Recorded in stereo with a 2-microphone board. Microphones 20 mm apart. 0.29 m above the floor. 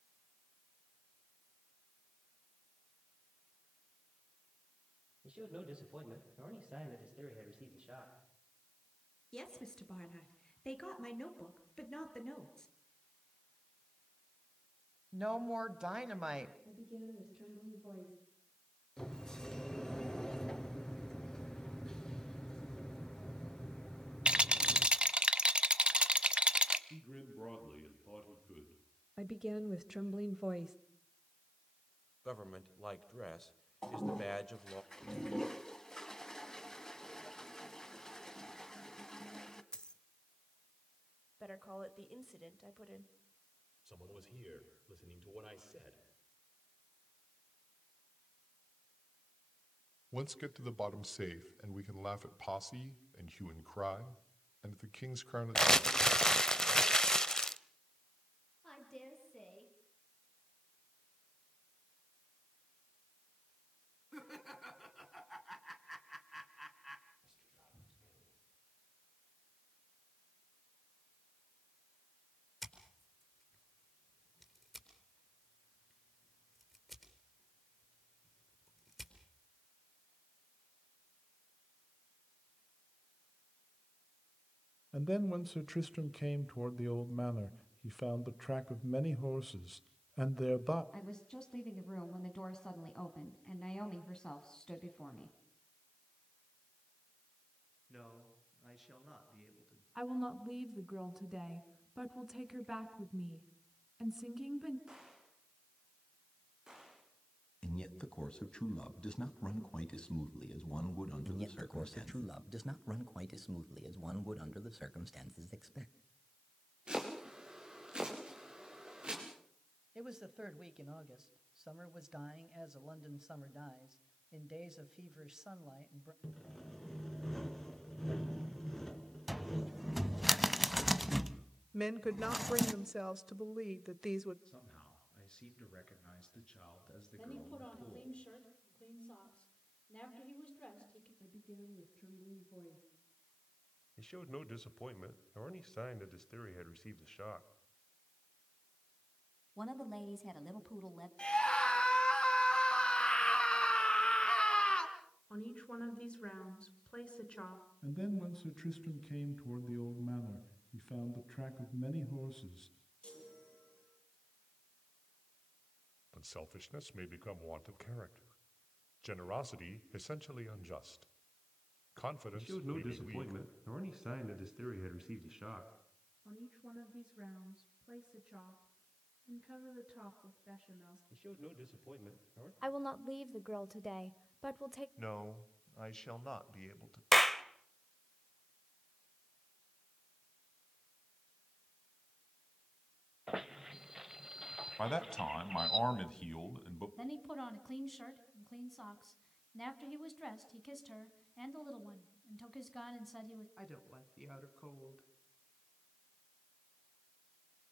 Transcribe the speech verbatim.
He showed no disappointment, nor any sign that his theory had received a shock. Yes, Mister Barnard. They got my notebook, but not the notes. No more dynamite. I began with trembling voice. He grinned broadly and thought he could. I began with trembling voice. Government-like dress is the badge of law. Better call it the incident, I put in. Someone was here, listening to what I said. Once get to the bottom safe, and we can laugh at Posse and hue and cry, and at the King's Crown. At I dare say. And then when Sir Tristram came toward the old manor, he found the track of many horses, and there but... I was just leaving the room when the door suddenly opened, and Naomi herself stood before me. No, I shall not be able to. I will not leave the girl today, but will take her back with me. And sinking beneath... And yet the course of true love does not run quite as smoothly as one would under the circumstances. And yet the course of true love does not run quite as smoothly as one would under the circumstances expect. It was the third week in August. Summer was dying as a London summer dies, in days of feverish sunlight and... Br- Men could not bring themselves to believe that these would... Somehow. I seemed to recognize the child as the then girl. Then he put on a clean shirt, clean socks, and after he was dressed, he could... I began with trembling voice. He showed no disappointment, nor any sign that his theory had received a shock. One of the ladies had a little poodle left. On each one of these rounds, place a child. And then when Sir Tristram came toward the old manor, he found the track of many horses. Unselfishness may become want of character. Generosity essentially unjust. Confidence he showed no disappointment, nor any sign that his theory had received a shock. On each one of these rounds, place a chalk, and cover the top with bechamel. He showed no disappointment, nor... I will not leave the girl today, but will take... No, I shall not be able to... By that time, my arm had healed and... Bo- then he put on a clean shirt and clean socks, and after he was dressed, he kissed her and the little one, and took his gun and said he would... I don't like the outer cold.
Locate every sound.
5.2 s a man speaking: 65° right (ahead or behind), 9 m; by 8.1 s 70° right (ahead or behind), 10.5 m
9.3 s a woman speaking: 35° left (ahead or behind), 4 m
15.1 s a woman speaking: 35° right (ahead or behind), 1.3 m
16.6 s a woman speaking: 35° right (ahead or behind), 9.5 m
19.0 s a sliding door: 30° left (ahead or behind), 2.5 m
24.2 s a rattle: 60° right (ahead or behind), 1.0 m
26.9 s a man speaking: 35° left (ahead or behind), 6.5 m
29.2 s a woman speaking: 20° right (ahead or behind), 1.0 m
32.2 s a man speaking: 20° left (ahead or behind), 1.2 m
33.8 s a toilet flushing: 30° left (ahead or behind), 1.4 m
39.7 s a dropped coin: 50° left (ahead or behind), 1.1 m
41.4 s a woman speaking: 10° right (ahead or behind), 1.6 m
43.9 s a man speaking: 25° right (ahead or behind), 7 m
50.1 s a man speaking: 10° right (ahead or behind), 1.2 m
55.5 s crumpling: 30° left (ahead or behind), 0.8 m
58.6 s a woman speaking: 25° left (ahead or behind), 6.5 m
64.1 s laughter: centre (ahead or behind), 3 m
67.2 s whispering: 30° right (ahead or behind), 8 m
72.6 s scissors: centre (ahead or behind), 4.5 m
84.9 s a man speaking: centre (ahead or behind), 1.0 m
90.9 s a woman speaking: 35° left (ahead or behind), 2 m
97.9 s a man speaking: 5° right (ahead or behind), 5.5 m
100.0 s a woman speaking: 20° right (ahead or behind), 3 m
104.9 s a gunshot: 30° right (ahead or behind), 10 m
107.6 s a man speaking: 50° left (ahead or behind), 2.5 m
111.2 s a man speaking: 5° right (ahead or behind), 1.2 m
116.9 s chopping: 45° right (ahead or behind), 6.5 m
120.0 s a man speaking: 25° right (ahead or behind), 1.7 m
126.2 s sawing: 15° left (ahead or behind), 3 m
129.3 s a cupboard door: 5° right (ahead or behind), 1.0 m
131.7 s a woman speaking: 20° right (ahead or behind), 0.9 m
134.4 s a man speaking: 45° left (ahead or behind), 5 m
137.2 s a woman speaking: 75° left (ahead or behind), 6.5 m
141.2 s a woman speaking: 40° left (ahead or behind), 4.5 m
144.0 s a man speaking: 25° left (ahead or behind), 1.3 m
149.6 s a woman speaking: centre (ahead or behind), 2.5 m
151.2 s a scream: 50° left (ahead or behind), 2.5 m
155.3 s a woman speaking: 65° left (ahead or behind), 4 m
157.8 s a man speaking: 20° left (ahead or behind), 4 m
163.0 s a chime: 60° left (ahead or behind), 8 m
166.1 s a man speaking: 5° right (ahead or behind), 1.5 m
172.3 s a man speaking: 20° right (ahead or behind), 2.5 m
176.2 s a woman speaking: 60° right (ahead or behind), 4 m
181.1 s a man speaking: 40° right (ahead or behind), 5 m
182.6 s a woman speaking: centre (ahead or behind), 0.9 m
185.0 s a man speaking: 30° left (ahead or behind), 1.5 m
187.1 s a clap: 15° left (ahead or behind), 0.7 m
193.3 s a squeak: 20° right (ahead or behind), 1.0 m
194.8 s a man speaking: 40° left (ahead or behind), 1.9 m
197.0 s a woman speaking: 10° left (ahead or behind), 2.5 m
203.6 s a woman speaking: 5° right (ahead or behind), 3 m